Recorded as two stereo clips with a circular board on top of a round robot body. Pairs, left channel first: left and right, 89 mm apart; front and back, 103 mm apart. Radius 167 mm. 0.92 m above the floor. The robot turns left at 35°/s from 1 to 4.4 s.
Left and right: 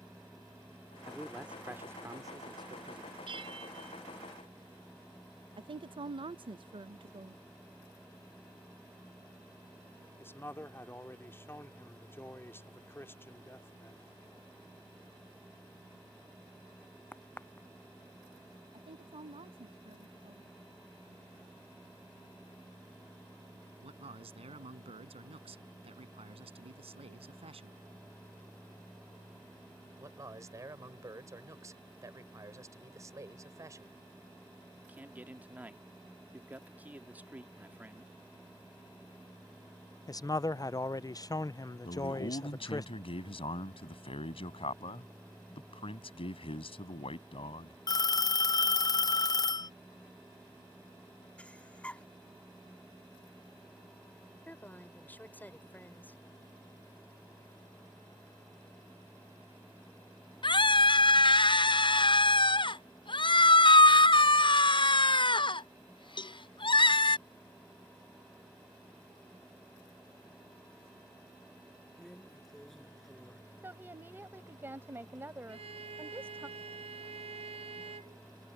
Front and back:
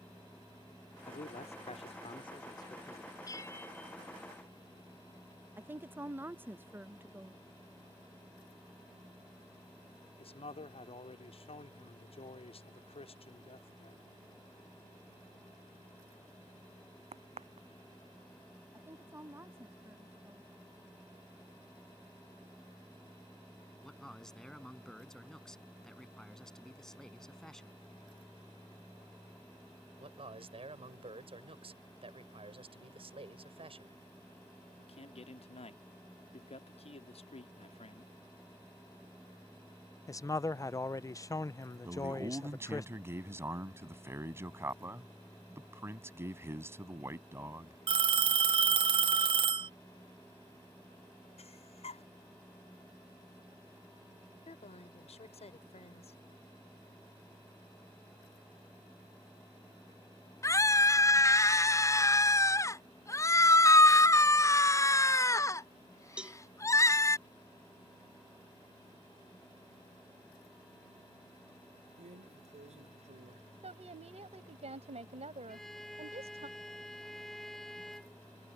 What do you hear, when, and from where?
1.1 s a man speaking: 5° left; by 3.1 s 70° right
3.3 s a bell: 60° right; by 4.0 s 85° right
5.6 s a woman speaking: 110° right
10.2 s a man speaking: 25° left
17.1 s a crack: 160° left
18.7 s a woman speaking: 110° right
23.8 s a man speaking: 85° right
30.0 s a man speaking: 150° right
34.8 s a man speaking: 15° right
40.1 s a man speaking: 50° left
41.9 s a man speaking: 110° left
47.9 s a phone ringing: 140° left
51.4 s breathing: 15° left
54.5 s a woman speaking: 20° left
60.4 s a scream: 60° left
66.2 s a cowbell: 100° left
72.0 s a drawer: 175° left
73.6 s a woman speaking: 160° right
75.5 s a violin: 85° right